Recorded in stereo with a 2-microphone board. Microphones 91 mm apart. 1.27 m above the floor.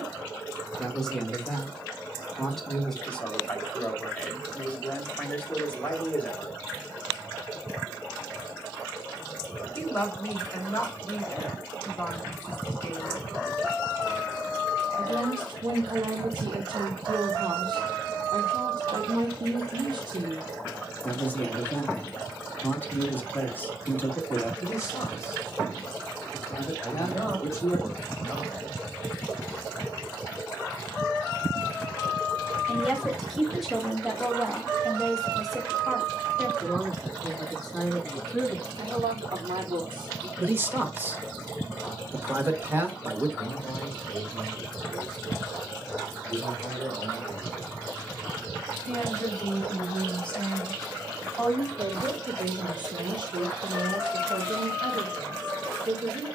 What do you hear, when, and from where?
0.8 s a man speaking: 5° left (ahead or behind), 2 m
3.0 s a man speaking: 20° left (ahead or behind), 3.5 m
9.8 s a woman speaking: 25° left (ahead or behind), 3.5 m
15.0 s a woman speaking: 55° right (ahead or behind), 1.6 m
21.0 s a man speaking: 25° left (ahead or behind), 1.8 m
24.6 s a man speaking: 35° left (ahead or behind), 1.7 m
26.8 s a man speaking: 10° left (ahead or behind), 3 m
32.7 s a woman speaking: 5° right (ahead or behind), 5 m
36.6 s a woman speaking: 5° left (ahead or behind), 6 m
38.8 s a woman speaking: 65° right (ahead or behind), 2.5 m
40.4 s a man speaking: 25° right (ahead or behind), 1.2 m
43.4 s a man speaking: 5° right (ahead or behind), 5.5 m
48.9 s a woman speaking: 10° left (ahead or behind), 6 m
51.8 s a woman speaking: 60° right (ahead or behind), 2 m